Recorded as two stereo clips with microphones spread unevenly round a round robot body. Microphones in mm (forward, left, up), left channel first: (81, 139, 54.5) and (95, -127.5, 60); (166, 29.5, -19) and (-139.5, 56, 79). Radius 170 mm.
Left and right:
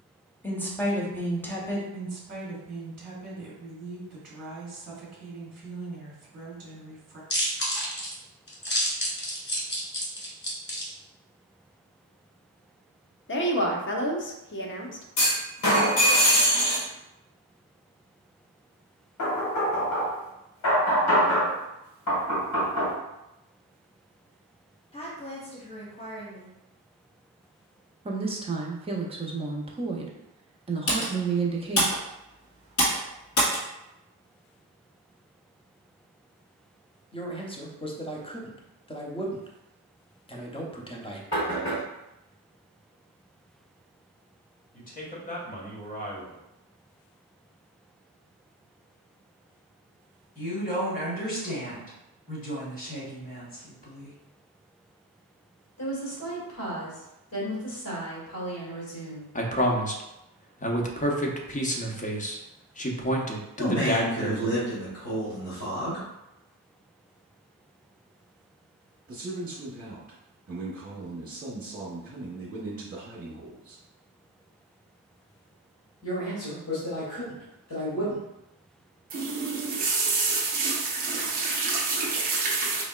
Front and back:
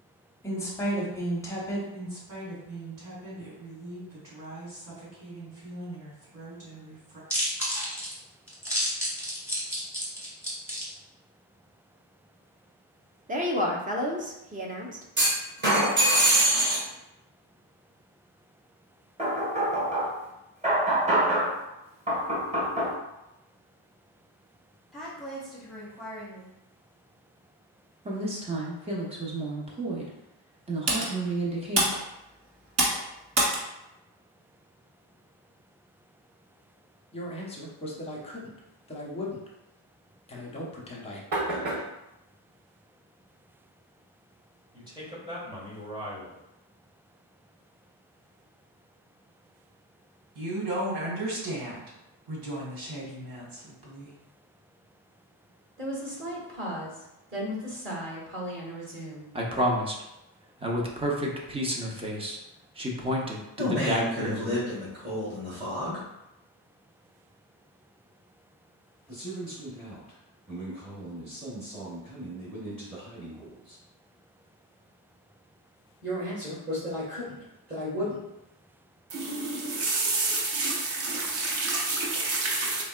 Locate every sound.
0.4 s a woman speaking: 20° left, 1.1 m
1.9 s a woman speaking: 135° right, 1.5 m
7.3 s chewing: 75° left, 1.6 m
13.3 s a woman speaking: 100° left, 0.8 m
15.2 s a clunk: 115° left, 1.5 m
19.2 s knocking: 100° left, 1.4 m
24.9 s a woman speaking: 50° left, 1.2 m
28.1 s a woman speaking: 95° right, 0.7 m
30.9 s typing on a keyboard: 135° left, 1.2 m
37.1 s a man speaking: 30° left, 0.9 m
41.3 s knocking: 145° left, 1.8 m
44.7 s a man speaking: 80° left, 1.3 m
50.4 s a woman speaking: 155° left, 1.7 m
55.8 s a woman speaking: 115° left, 1.8 m
59.4 s a man speaking: 85° left, 0.7 m
63.6 s a man speaking: 110° left, 2.0 m
69.1 s a man speaking: 100° right, 1.1 m
76.0 s a man speaking: 110° left, 1.7 m
79.1 s a running tap: 135° right, 0.7 m